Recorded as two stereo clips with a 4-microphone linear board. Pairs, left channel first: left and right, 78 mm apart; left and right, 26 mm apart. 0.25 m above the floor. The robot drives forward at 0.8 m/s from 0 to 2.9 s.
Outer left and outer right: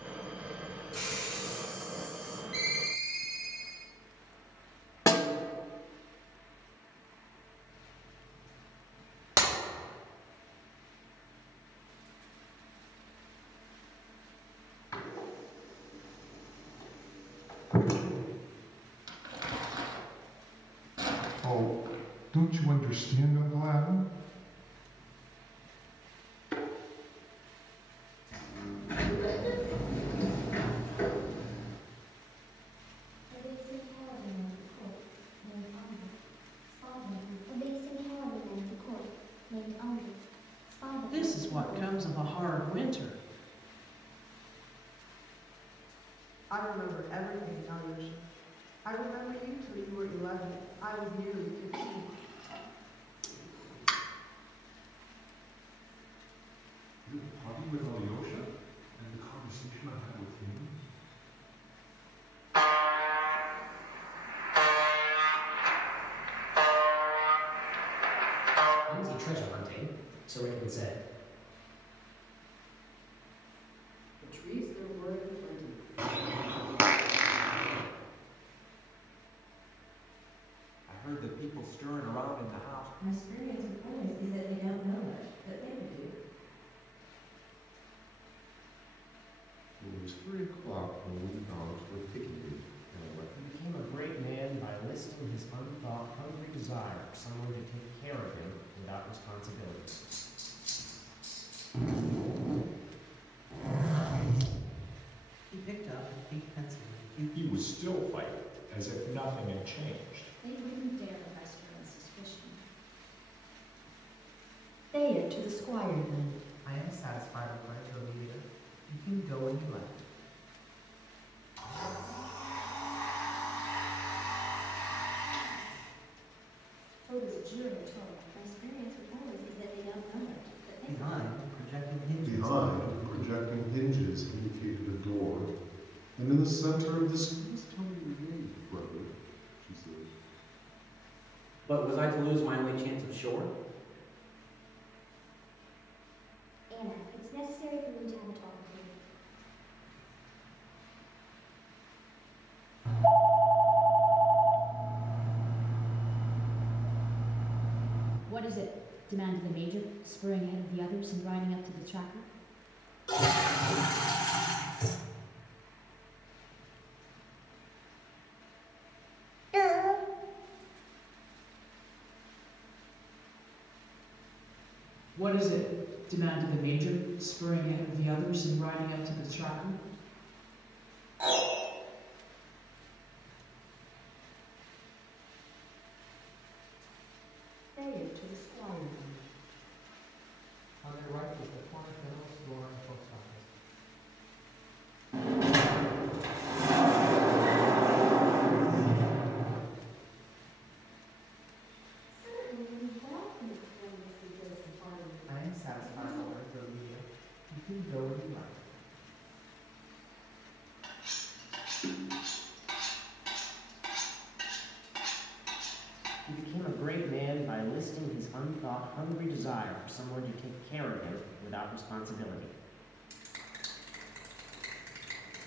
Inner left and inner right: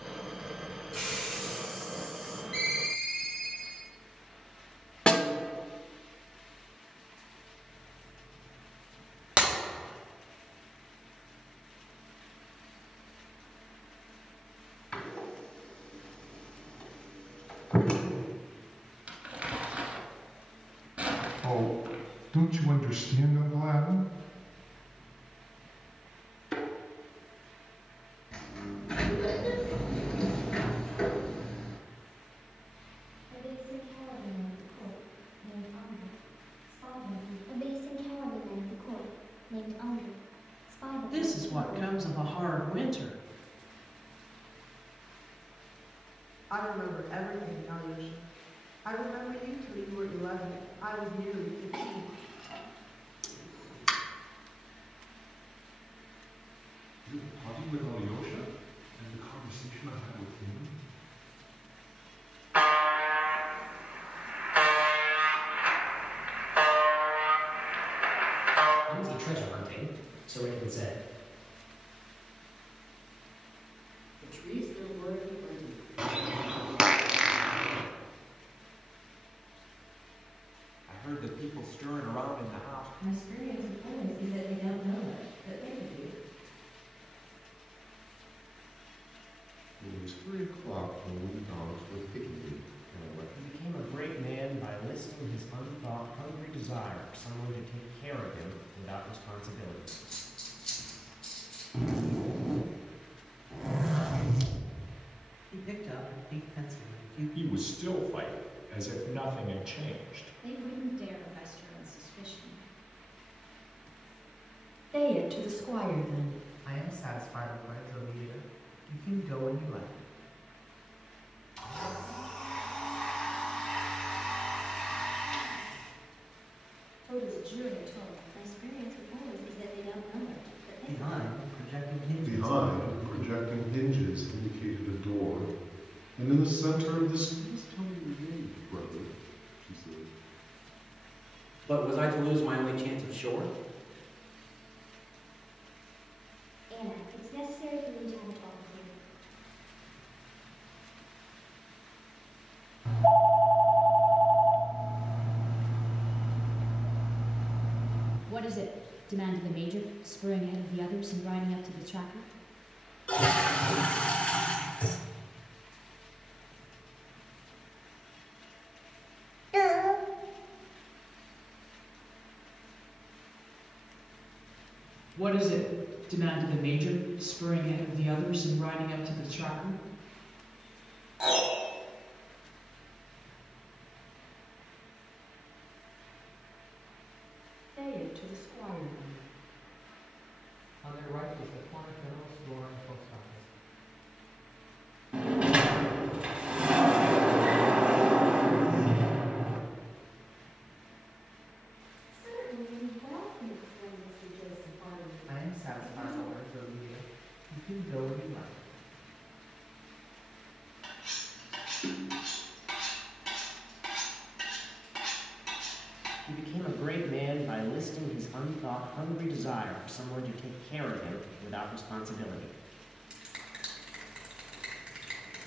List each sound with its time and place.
0.9 s a hiss: 5° left (ahead or behind), 2 m; by 2.4 s 10° left (ahead or behind), 1.4 m
2.5 s a ringtone: 5° right (ahead or behind), 2.5 m
5.1 s a snare drum: 40° left (ahead or behind), 0.7 m
9.4 s breaking glass: 45° right (ahead or behind), 1.7 m
14.9 s a door slam: 40° left (ahead or behind), 1.3 m
19.1 s crumpling: 60° right (ahead or behind), 1.2 m
21.4 s a man speaking: 20° right (ahead or behind), 1.0 m
26.5 s a thud: 15° left (ahead or behind), 1.3 m
28.3 s a sliding door: 25° left (ahead or behind), 0.8 m
33.3 s a woman speaking: 55° right (ahead or behind), 1.9 m
37.5 s a woman speaking: 15° left (ahead or behind), 1.5 m
41.1 s a woman speaking: 10° right (ahead or behind), 1.3 m
46.5 s a woman speaking: 5° left (ahead or behind), 1.6 m
51.7 s a clink: 10° right (ahead or behind), 1.1 m
53.2 s a pop: 10° left (ahead or behind), 0.6 m
57.1 s a man speaking: 35° right (ahead or behind), 2 m
62.5 s a buzzer: 70° right (ahead or behind), 1.0 m
68.9 s a man speaking: 5° left (ahead or behind), 1.8 m
74.2 s a woman speaking: 15° left (ahead or behind), 2 m
76.0 s a bird: 30° right (ahead or behind), 0.6 m
80.9 s a man speaking: 30° left (ahead or behind), 1.4 m
83.0 s a woman speaking: 45° right (ahead or behind), 2 m
89.8 s a man speaking: 15° left (ahead or behind), 1.4 m
93.3 s a man speaking: 45° left (ahead or behind), 1.5 m
99.9 s a dropped coin: 20° left (ahead or behind), 2.5 m
101.7 s a zipper: 15° right (ahead or behind), 0.9 m
105.5 s a man speaking: 5° left (ahead or behind), 2 m
107.3 s a man speaking: 20° right (ahead or behind), 1.8 m
110.4 s a woman speaking: 35° right (ahead or behind), 2 m
114.9 s a woman speaking: 10° right (ahead or behind), 1.4 m
116.7 s a man speaking: 35° left (ahead or behind), 1.8 m
121.6 s a blender: 25° left (ahead or behind), 2 m
127.0 s a woman speaking: 35° right (ahead or behind), 1.9 m
128.3 s a woman speaking: 15° left (ahead or behind), 1.8 m
130.9 s a man speaking: 5° right (ahead or behind), 2 m
132.2 s a man speaking: 50° right (ahead or behind), 1.5 m
137.4 s a man speaking: 40° right (ahead or behind), 1.6 m
141.7 s a man speaking: 20° right (ahead or behind), 2.5 m
146.7 s a woman speaking: 20° right (ahead or behind), 2.5 m
152.8 s a phone ringing: 20° right (ahead or behind), 0.6 m
158.3 s a woman speaking: 25° right (ahead or behind), 1.0 m
163.1 s a toilet flushing: 60° left (ahead or behind), 1.0 m
169.5 s a child speaking: 10° right (ahead or behind), 0.5 m
175.2 s a woman speaking: 40° right (ahead or behind), 2.5 m
181.2 s a piano: 25° right (ahead or behind), 1.6 m
187.8 s a woman speaking: 35° right (ahead or behind), 1.2 m
190.8 s a man speaking: 45° left (ahead or behind), 1.5 m
195.1 s a sliding door: 45° right (ahead or behind), 0.6 m
202.1 s a woman speaking: centre (ahead or behind), 2 m
205.3 s a man speaking: 45° right (ahead or behind), 1.2 m
210.8 s cutlery clinking: 10° left (ahead or behind), 1.9 m
216.3 s a man speaking: 25° left (ahead or behind), 1.0 m
223.1 s a finger snap: 35° right (ahead or behind), 1.8 m